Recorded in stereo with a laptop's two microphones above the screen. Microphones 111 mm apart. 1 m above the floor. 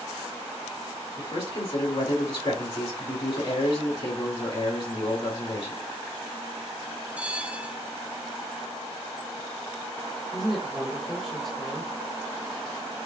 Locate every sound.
1.2 s a man speaking: 55° left (ahead or behind), 2.5 m
7.2 s a bell: 15° right (ahead or behind), 0.5 m
10.3 s a man speaking: centre (ahead or behind), 1.1 m